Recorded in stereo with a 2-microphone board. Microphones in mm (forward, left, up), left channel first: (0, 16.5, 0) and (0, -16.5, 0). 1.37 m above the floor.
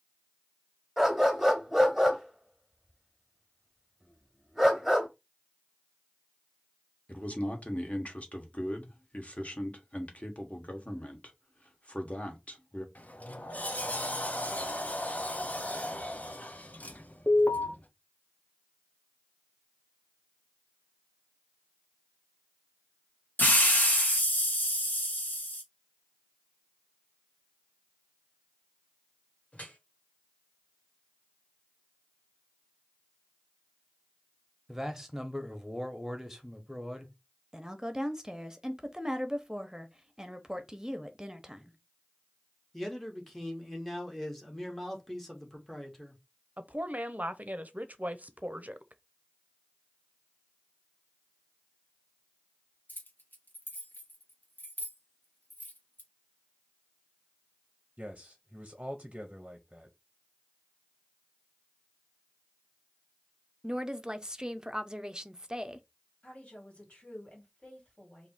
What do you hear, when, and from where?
1.0 s a dog barking: centre (ahead or behind), 1.4 m
7.1 s a man speaking: 40° left (ahead or behind), 1.1 m
12.9 s a sliding door: 55° left (ahead or behind), 0.6 m
17.3 s an alarm: 35° left (ahead or behind), 0.9 m
23.4 s a hiss: 75° left (ahead or behind), 1.2 m
29.5 s dripping: 50° left (ahead or behind), 1.7 m
34.7 s a man speaking: 10° right (ahead or behind), 0.9 m
37.5 s a woman speaking: 20° right (ahead or behind), 0.8 m
42.7 s a man speaking: 5° left (ahead or behind), 1.4 m
46.6 s a woman speaking: 55° right (ahead or behind), 0.5 m
52.9 s keys jangling: 75° left (ahead or behind), 1.3 m
58.0 s a man speaking: 35° right (ahead or behind), 0.7 m
63.6 s a woman speaking: 20° right (ahead or behind), 0.5 m
66.2 s a woman speaking: 40° left (ahead or behind), 2 m